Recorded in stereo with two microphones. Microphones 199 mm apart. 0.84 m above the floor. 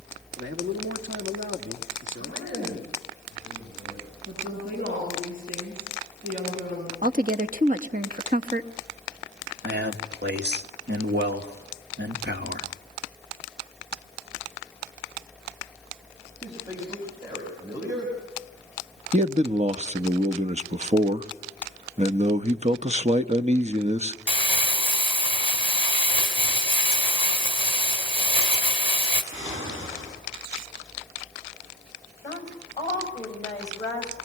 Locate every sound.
0.4 s a man speaking: 65° right (ahead or behind), 2.5 m
2.1 s a man speaking: 65° right (ahead or behind), 9.5 m
4.3 s a woman speaking: 45° right (ahead or behind), 9 m
7.0 s a woman speaking: 40° right (ahead or behind), 1.0 m
9.6 s a man speaking: 60° right (ahead or behind), 1.7 m
16.4 s a man speaking: 15° right (ahead or behind), 7 m
19.1 s a man speaking: 35° right (ahead or behind), 0.8 m
24.3 s crumpling: 25° left (ahead or behind), 3 m
29.3 s an explosion: 15° right (ahead or behind), 8 m
32.2 s a woman speaking: 20° left (ahead or behind), 5 m